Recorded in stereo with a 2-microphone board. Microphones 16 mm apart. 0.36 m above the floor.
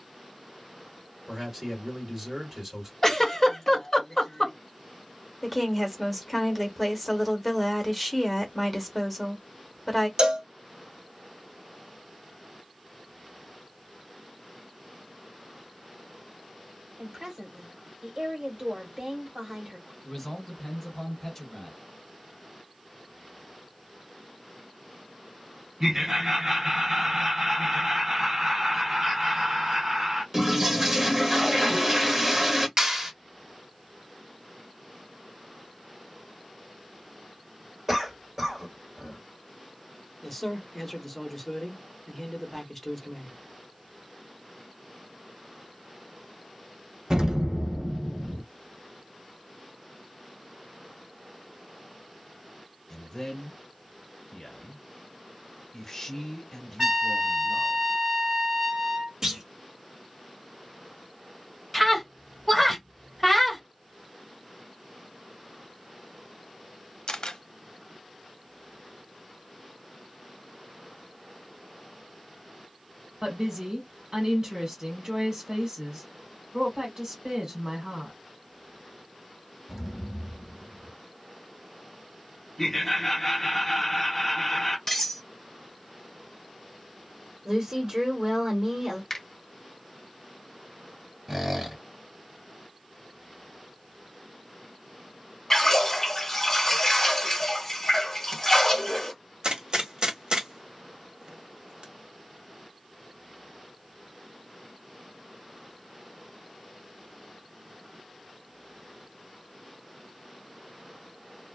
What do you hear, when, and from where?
1.3 s a man speaking: 25° right (ahead or behind), 1.7 m
3.0 s a giggle: 30° left (ahead or behind), 1.5 m
5.4 s a woman speaking: 5° left (ahead or behind), 0.9 m
10.2 s a cowbell: 80° right, 0.6 m
17.0 s a woman speaking: 45° right (ahead or behind), 1.2 m
20.0 s a man speaking: 20° left (ahead or behind), 1.9 m
25.8 s laughter: 35° right (ahead or behind), 1.7 m
30.3 s a toilet flushing: 25° right (ahead or behind), 0.9 m
32.8 s a clap: 35° right (ahead or behind), 1.1 m
37.9 s a cough: 25° right (ahead or behind), 1.6 m
40.2 s a man speaking: 15° left (ahead or behind), 0.8 m
47.1 s an explosion: 45° right (ahead or behind), 0.6 m
52.9 s a man speaking: 35° left (ahead or behind), 1.3 m
56.8 s a trumpet: 35° right (ahead or behind), 1.6 m
59.2 s a clunk: 35° right (ahead or behind), 1.1 m
61.7 s a scream: 5° left (ahead or behind), 1.0 m
67.1 s a camera shutter: 70° left (ahead or behind), 0.5 m
73.2 s a woman speaking: 40° right (ahead or behind), 1.5 m
79.7 s an explosion: 35° right (ahead or behind), 0.8 m
82.6 s laughter: 20° left (ahead or behind), 0.9 m
84.9 s cutlery clinking: 25° left (ahead or behind), 1.4 m
87.5 s a woman speaking: 35° right (ahead or behind), 1.2 m
89.1 s a finger snap: 30° left (ahead or behind), 1.2 m
91.3 s a squeak: 30° right (ahead or behind), 1.1 m
95.5 s a splash: 30° left (ahead or behind), 1.4 m
99.4 s a gunshot: 60° right (ahead or behind), 0.8 m